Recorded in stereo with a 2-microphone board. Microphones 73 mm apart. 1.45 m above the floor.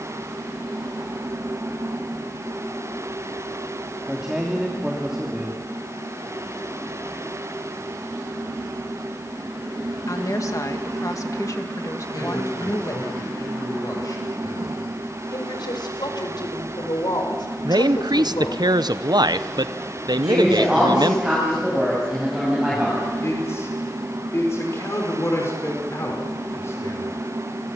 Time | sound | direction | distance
4.1 | a man speaking | 5° right (ahead or behind) | 2.5 m
10.1 | a woman speaking | 50° left (ahead or behind) | 2 m
12.1 | a man speaking | 60° left (ahead or behind) | 9 m
15.3 | a woman speaking | 85° left | 4.5 m
17.6 | a man speaking | 70° right (ahead or behind) | 0.8 m
20.2 | a woman speaking | 5° right (ahead or behind) | 8 m
23.2 | a man speaking | 40° left (ahead or behind) | 5 m